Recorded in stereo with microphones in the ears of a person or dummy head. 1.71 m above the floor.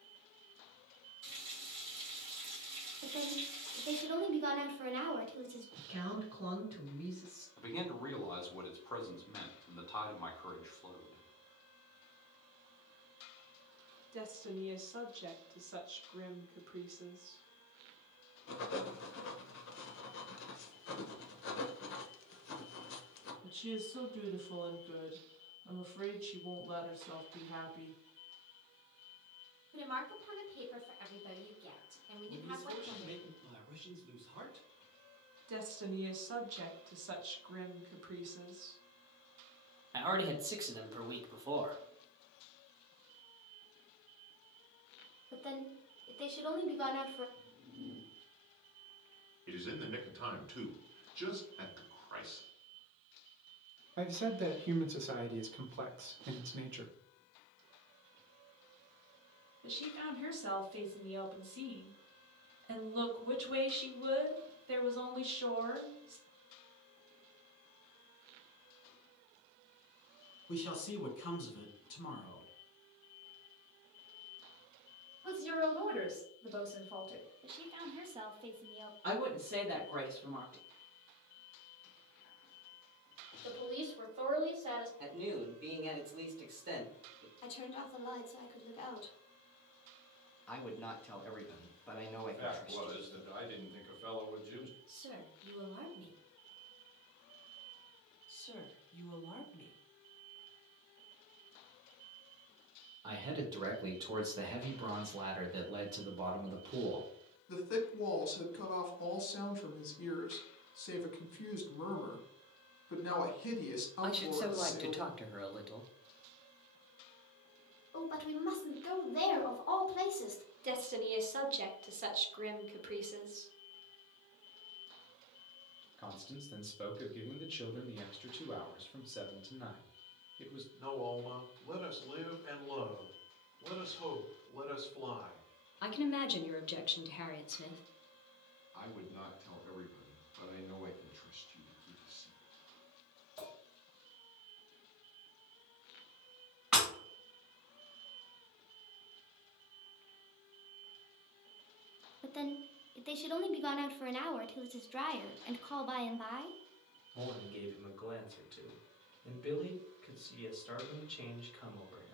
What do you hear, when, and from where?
1.2 s a running tap: 50° right (ahead or behind), 1.4 m
3.0 s a woman speaking: 45° right (ahead or behind), 0.5 m
5.8 s a woman speaking: 25° right (ahead or behind), 1.6 m
7.6 s a man speaking: 15° left (ahead or behind), 0.9 m
14.1 s a woman speaking: 65° right (ahead or behind), 0.6 m
18.5 s writing: 75° left (ahead or behind), 0.6 m
23.4 s a woman speaking: 70° right (ahead or behind), 1.8 m
29.7 s a woman speaking: 50° right (ahead or behind), 0.9 m
32.3 s a man speaking: 55° right (ahead or behind), 1.3 m
35.5 s a woman speaking: 65° right (ahead or behind), 0.6 m
39.9 s a man speaking: 15° right (ahead or behind), 0.5 m
45.3 s a woman speaking: 5° right (ahead or behind), 0.8 m
47.4 s a whoosh: 65° right (ahead or behind), 1.2 m
49.5 s a man speaking: 65° right (ahead or behind), 1.3 m
54.0 s a man speaking: 60° right (ahead or behind), 0.6 m
59.6 s a woman speaking: 65° right (ahead or behind), 1.3 m
70.5 s a man speaking: 60° left (ahead or behind), 1.2 m
75.2 s a woman speaking: 10° right (ahead or behind), 1.3 m
77.4 s a woman speaking: 25° right (ahead or behind), 0.5 m
79.0 s a woman speaking: 50° right (ahead or behind), 0.9 m
83.4 s a woman speaking: 40° right (ahead or behind), 1.5 m
85.0 s a man speaking: 50° right (ahead or behind), 1.1 m
87.4 s a woman speaking: 35° left (ahead or behind), 0.7 m
90.5 s a man speaking: 5° left (ahead or behind), 0.7 m
92.3 s a man speaking: 50° right (ahead or behind), 1.0 m
94.9 s a woman speaking: 70° right (ahead or behind), 0.8 m
98.3 s a woman speaking: 15° left (ahead or behind), 1.0 m
103.0 s a man speaking: 25° right (ahead or behind), 0.6 m
107.5 s a woman speaking: 65° left (ahead or behind), 1.0 m
114.0 s a man speaking: centre (ahead or behind), 0.6 m
117.9 s a woman speaking: 45° left (ahead or behind), 0.9 m
120.6 s a woman speaking: 40° right (ahead or behind), 0.8 m
126.0 s a man speaking: 5° left (ahead or behind), 0.6 m
130.7 s a man speaking: 15° right (ahead or behind), 1.1 m
135.8 s a woman speaking: 60° left (ahead or behind), 0.6 m
138.7 s a man speaking: 15° right (ahead or behind), 1.4 m
143.4 s a clink: 30° right (ahead or behind), 1.7 m
146.7 s breaking glass: 10° right (ahead or behind), 1.4 m
152.2 s a woman speaking: 5° left (ahead or behind), 0.5 m
157.1 s a man speaking: centre (ahead or behind), 1.2 m